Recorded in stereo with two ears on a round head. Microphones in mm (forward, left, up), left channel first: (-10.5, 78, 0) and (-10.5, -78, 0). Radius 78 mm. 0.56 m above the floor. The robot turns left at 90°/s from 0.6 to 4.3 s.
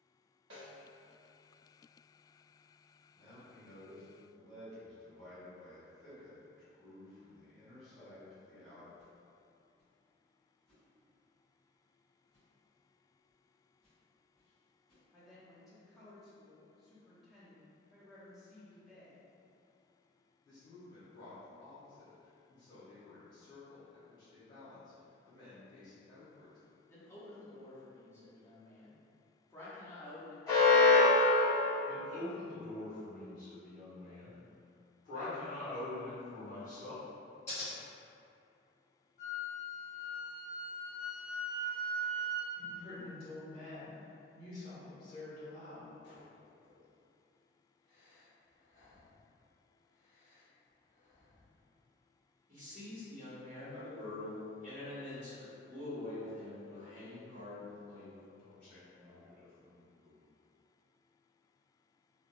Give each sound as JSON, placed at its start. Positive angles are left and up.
{"t": 0.5, "sound": "a snare drum", "side_deg": -80, "distance_m": 0.7}
{"t": 3.1, "sound": "a man speaking", "azimuth_deg": 105, "distance_m": 1.5}
{"t": 9.0, "sound": "a whoosh", "side_deg": 25, "distance_m": 1.8}
{"t": 15.1, "sound": "a woman speaking", "side_deg": 0, "distance_m": 0.6}
{"t": 20.4, "sound": "a woman speaking", "side_deg": 25, "distance_m": 0.9}
{"t": 26.9, "sound": "a man speaking", "side_deg": 15, "distance_m": 0.7}
{"t": 30.5, "sound": "an alarm", "side_deg": 20, "distance_m": 0.8}
{"t": 31.9, "sound": "a man speaking", "side_deg": 45, "distance_m": 1.5}
{"t": 37.5, "sound": "scissors", "side_deg": 15, "distance_m": 1.8}
{"t": 39.2, "sound": "a flute", "side_deg": 45, "distance_m": 0.8}
{"t": 42.6, "sound": "a woman speaking", "side_deg": 45, "distance_m": 1.4}
{"t": 46.0, "sound": "breathing", "side_deg": 40, "distance_m": 1.2}
{"t": 52.5, "sound": "a man speaking", "side_deg": -45, "distance_m": 1.2}
{"t": 58.4, "sound": "a man speaking", "side_deg": 10, "distance_m": 1.8}